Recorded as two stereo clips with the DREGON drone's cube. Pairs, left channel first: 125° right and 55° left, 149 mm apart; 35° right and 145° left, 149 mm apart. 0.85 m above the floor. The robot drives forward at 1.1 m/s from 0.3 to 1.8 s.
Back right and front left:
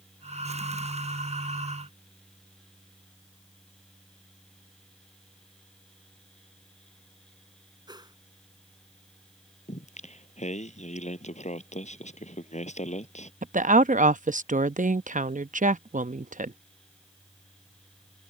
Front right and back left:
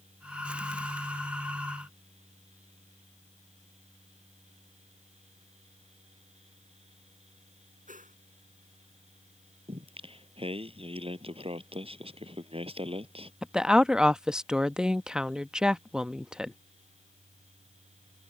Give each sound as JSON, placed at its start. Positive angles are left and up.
{"t": 7.9, "sound": "a whoosh", "azimuth_deg": 120}
{"t": 9.7, "sound": "singing", "azimuth_deg": -165}
{"t": 13.4, "sound": "a woman speaking", "azimuth_deg": 60}